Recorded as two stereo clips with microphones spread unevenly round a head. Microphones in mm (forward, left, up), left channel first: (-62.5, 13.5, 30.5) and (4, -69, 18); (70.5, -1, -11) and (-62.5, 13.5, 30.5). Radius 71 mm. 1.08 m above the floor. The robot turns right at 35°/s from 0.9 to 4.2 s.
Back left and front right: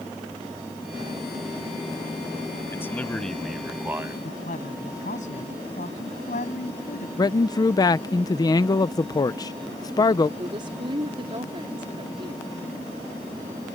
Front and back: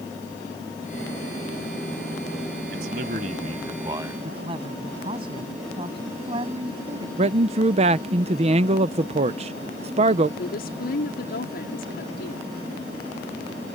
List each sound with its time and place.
2.7 s a man speaking: 165° right; by 4.1 s 115° right
4.2 s a man speaking: 125° left
7.2 s a man speaking: 145° left
10.4 s a woman speaking: 5° left